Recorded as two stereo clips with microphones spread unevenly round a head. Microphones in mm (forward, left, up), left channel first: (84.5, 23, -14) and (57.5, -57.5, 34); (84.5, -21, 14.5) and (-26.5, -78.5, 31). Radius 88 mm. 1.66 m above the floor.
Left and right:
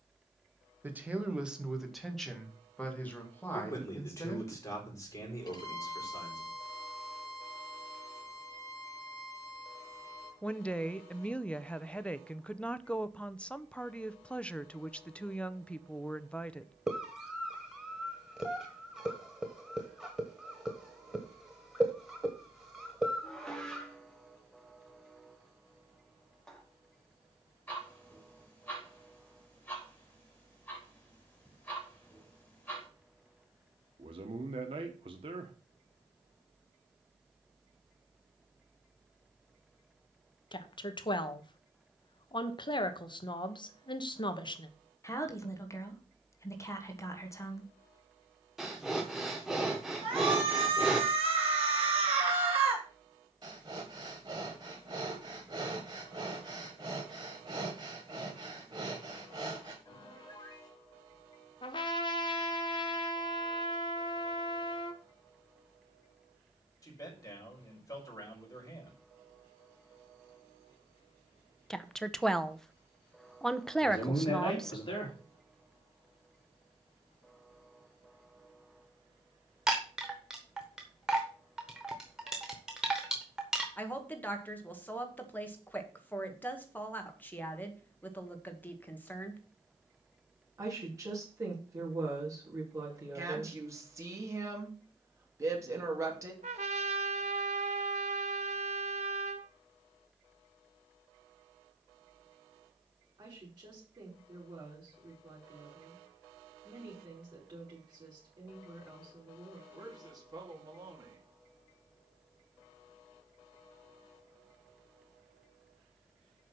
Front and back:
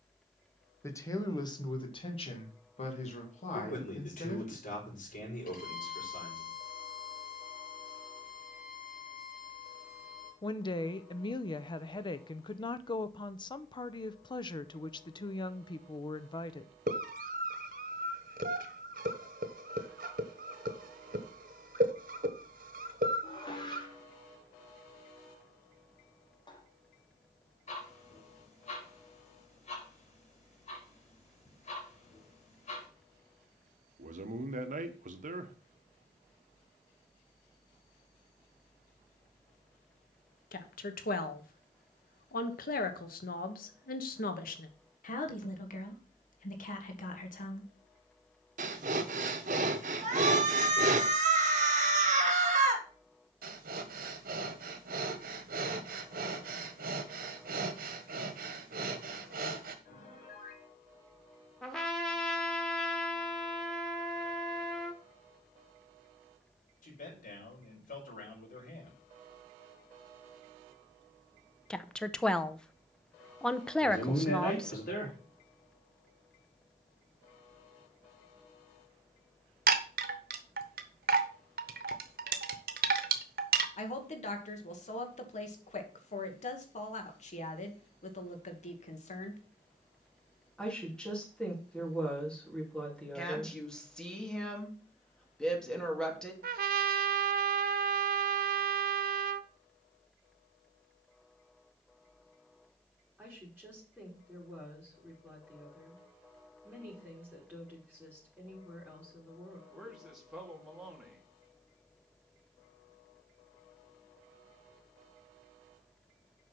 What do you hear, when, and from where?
0.8 s a man speaking: 40° right, 2.0 m; by 4.5 s 15° left, 3 m
3.5 s a man speaking: 10° left, 5 m
5.5 s a violin: 25° left, 5.5 m
10.4 s a woman speaking: 25° right, 0.7 m
16.9 s a scream: 175° left, 1.0 m
23.2 s dishes clattering: 25° right, 1.9 m
27.7 s ticking: straight ahead, 4.5 m
34.0 s a man speaking: 135° right, 1.2 m
40.5 s a woman speaking: 40° left, 1.2 m
45.0 s a woman speaking: 10° left, 1.5 m
48.6 s breathing: straight behind, 0.8 m
50.0 s a shout: 130° right, 2.5 m
53.4 s breathing: 165° right, 1.2 m
59.9 s a piano: 35° left, 4.5 m
61.6 s a trumpet: 115° left, 0.8 m
66.8 s a man speaking: 20° left, 5 m
71.7 s a woman speaking: 65° right, 0.6 m
73.8 s a man speaking: 40° left, 4 m
79.7 s a chime: 170° left, 0.8 m
83.8 s a woman speaking: straight ahead, 2 m
90.6 s a woman speaking: 55° right, 3.5 m
93.2 s a woman speaking: 60° right, 2.5 m
96.4 s a trumpet: 160° right, 0.7 m
103.2 s a woman speaking: 70° right, 4 m
109.7 s a man speaking: 70° right, 3 m